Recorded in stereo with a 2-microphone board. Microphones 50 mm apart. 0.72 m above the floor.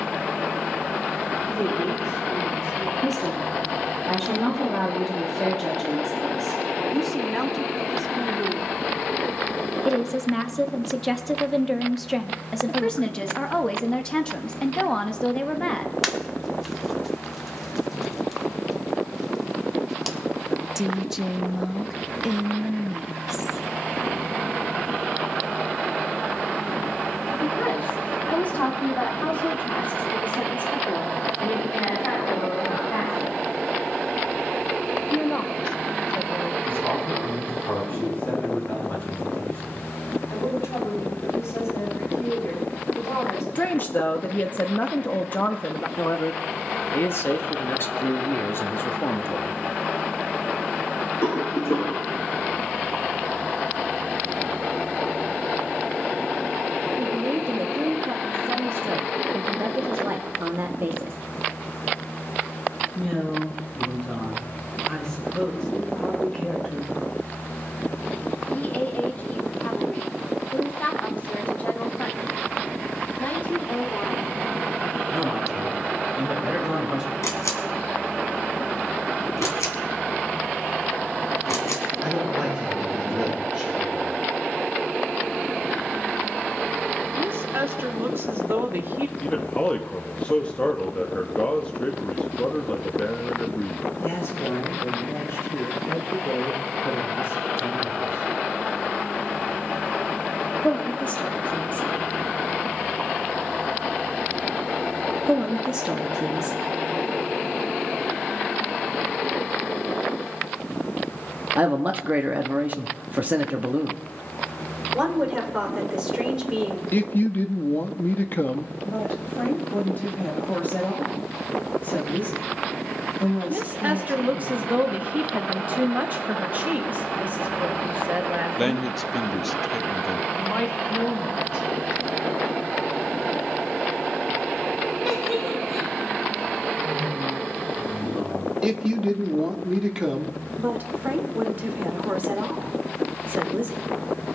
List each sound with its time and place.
1.5 s a woman speaking: 75° left (ahead or behind), 5 m
3.0 s a woman speaking: 5° left (ahead or behind), 1.5 m
6.9 s a woman speaking: centre (ahead or behind), 1.1 m
9.8 s a woman speaking: 5° left (ahead or behind), 0.9 m
12.7 s a woman speaking: 20° left (ahead or behind), 0.9 m
16.0 s a pop: 5° right (ahead or behind), 1.3 m
20.8 s a woman speaking: 5° right (ahead or behind), 0.6 m
27.3 s a woman speaking: 35° left (ahead or behind), 1.3 m
31.7 s a woman speaking: 45° left (ahead or behind), 6.5 m
35.1 s a woman speaking: 20° left (ahead or behind), 1.0 m
36.6 s a man speaking: 35° left (ahead or behind), 7.5 m
40.3 s a woman speaking: 70° left (ahead or behind), 6 m
43.5 s a woman speaking: 40° left (ahead or behind), 0.7 m
46.0 s a man speaking: 50° left (ahead or behind), 1.0 m
51.2 s a rattle: 55° left (ahead or behind), 6.5 m
57.0 s a woman speaking: 50° right (ahead or behind), 1.1 m
63.0 s a man speaking: 10° left (ahead or behind), 3 m
68.5 s a woman speaking: 35° left (ahead or behind), 1.7 m
75.1 s a man speaking: 15° right (ahead or behind), 4.5 m
77.2 s a camera shutter: 75° left (ahead or behind), 2.5 m
82.0 s a man speaking: 5° right (ahead or behind), 5.5 m
87.2 s a woman speaking: 45° right (ahead or behind), 1.0 m
89.2 s a man speaking: 25° left (ahead or behind), 0.9 m
94.0 s a man speaking: 60° left (ahead or behind), 2.5 m
100.6 s a woman speaking: 30° left (ahead or behind), 1.6 m
105.3 s a woman speaking: 15° right (ahead or behind), 0.9 m
111.5 s a man speaking: 35° right (ahead or behind), 0.8 m
114.9 s a woman speaking: 20° right (ahead or behind), 2 m
116.9 s a man speaking: 45° left (ahead or behind), 0.7 m
118.8 s a woman speaking: 40° left (ahead or behind), 4 m
123.5 s a woman speaking: 30° right (ahead or behind), 0.7 m
128.6 s a man speaking: 5° left (ahead or behind), 0.5 m
130.3 s a woman speaking: 60° left (ahead or behind), 3 m
135.1 s a giggle: centre (ahead or behind), 6 m
136.8 s a man speaking: 35° right (ahead or behind), 3.5 m
138.6 s a man speaking: 15° right (ahead or behind), 1.1 m
140.6 s a woman speaking: 40° right (ahead or behind), 1.7 m